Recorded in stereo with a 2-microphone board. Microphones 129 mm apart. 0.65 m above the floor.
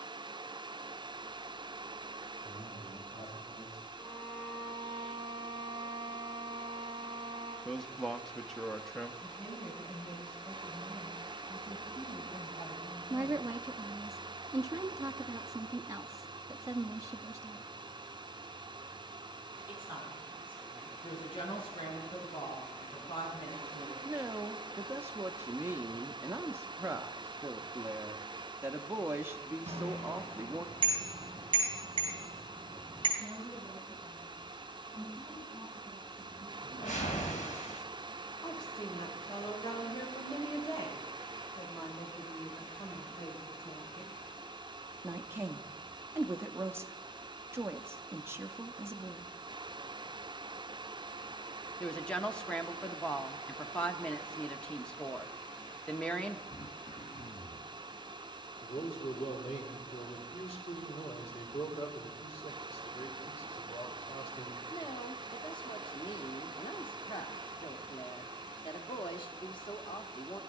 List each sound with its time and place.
2.4 s a man speaking: 10° right (ahead or behind), 7.5 m; by 3.9 s 5° right (ahead or behind), 9 m
4.0 s a violin: 10° left (ahead or behind), 4 m
7.7 s a man speaking: centre (ahead or behind), 0.7 m
9.2 s a woman speaking: 45° left (ahead or behind), 4 m
13.1 s a woman speaking: 25° right (ahead or behind), 0.5 m
19.7 s a man speaking: 15° right (ahead or behind), 5.5 m
21.0 s a woman speaking: 45° left (ahead or behind), 7 m
24.1 s a woman speaking: 20° right (ahead or behind), 0.6 m
29.7 s a bicycle bell: 40° right (ahead or behind), 3.5 m
33.2 s a woman speaking: 40° right (ahead or behind), 5 m
36.6 s a whoosh: 85° left, 2 m
38.4 s a woman speaking: 35° left (ahead or behind), 3.5 m
45.0 s a woman speaking: 20° right (ahead or behind), 0.7 m
51.8 s a woman speaking: 10° left (ahead or behind), 0.8 m
56.5 s throat clearing: 45° left (ahead or behind), 1.1 m
58.6 s a man speaking: 50° left (ahead or behind), 2.5 m
64.7 s a woman speaking: 40° left (ahead or behind), 1.1 m